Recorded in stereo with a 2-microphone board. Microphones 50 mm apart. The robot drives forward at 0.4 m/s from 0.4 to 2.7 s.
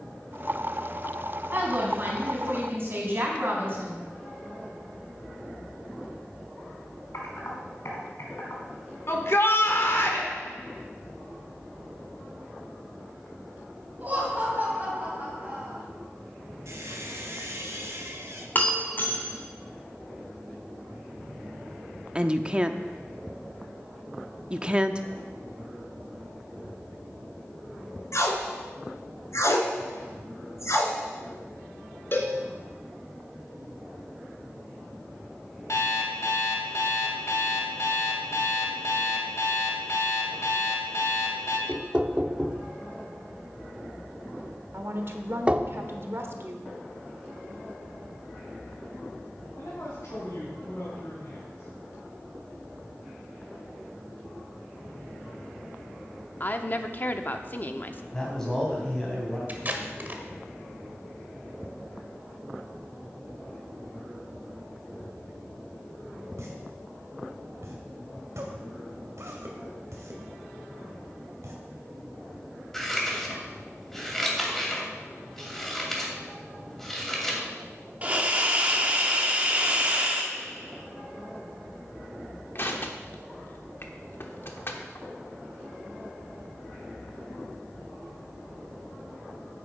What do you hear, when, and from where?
1.5 s a woman speaking: 45° right (ahead or behind), 4 m; by 4.0 s 50° right (ahead or behind), 4 m
7.1 s typing on a keyboard: 70° left (ahead or behind), 3 m
9.1 s a shout: 55° left (ahead or behind), 1.8 m
14.0 s laughter: 35° right (ahead or behind), 4.5 m
16.6 s a squeak: 70° right (ahead or behind), 1.6 m
18.6 s breaking glass: 35° left (ahead or behind), 3 m
22.1 s a woman speaking: 20° right (ahead or behind), 0.6 m
28.1 s tape being pulled: 75° left (ahead or behind), 2 m
32.1 s a cowbell: 50° left (ahead or behind), 1.8 m
35.7 s an alarm clock: 75° left (ahead or behind), 1.7 m
41.7 s knocking: 25° right (ahead or behind), 0.6 m
44.7 s a woman speaking: 55° right (ahead or behind), 1.3 m
49.6 s a man speaking: 70° left (ahead or behind), 3.5 m
56.4 s a woman speaking: 40° left (ahead or behind), 0.7 m
58.1 s a man speaking: 10° left (ahead or behind), 4 m
59.5 s tape being pulled: 35° right (ahead or behind), 1.2 m
66.4 s a pop: 70° right (ahead or behind), 2 m
72.7 s scissors: 5° left (ahead or behind), 2.5 m
78.0 s a hiss: 30° right (ahead or behind), 1.2 m
82.5 s crushing: 50° left (ahead or behind), 1.1 m